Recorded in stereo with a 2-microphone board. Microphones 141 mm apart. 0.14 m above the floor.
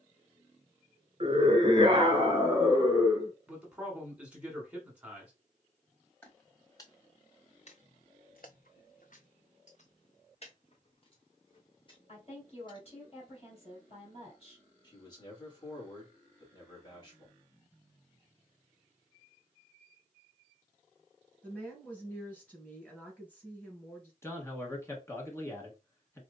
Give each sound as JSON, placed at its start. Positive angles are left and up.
{"t": 1.2, "sound": "a scream", "side_deg": -40, "distance_m": 1.6}
{"t": 3.5, "sound": "a man speaking", "side_deg": -10, "distance_m": 1.6}
{"t": 6.2, "sound": "footsteps", "side_deg": 15, "distance_m": 1.2}
{"t": 12.1, "sound": "a woman speaking", "side_deg": 45, "distance_m": 3.0}
{"t": 14.8, "sound": "a man speaking", "side_deg": 30, "distance_m": 2.5}
{"t": 21.4, "sound": "a woman speaking", "side_deg": 10, "distance_m": 2.5}
{"t": 24.2, "sound": "a man speaking", "side_deg": 20, "distance_m": 1.2}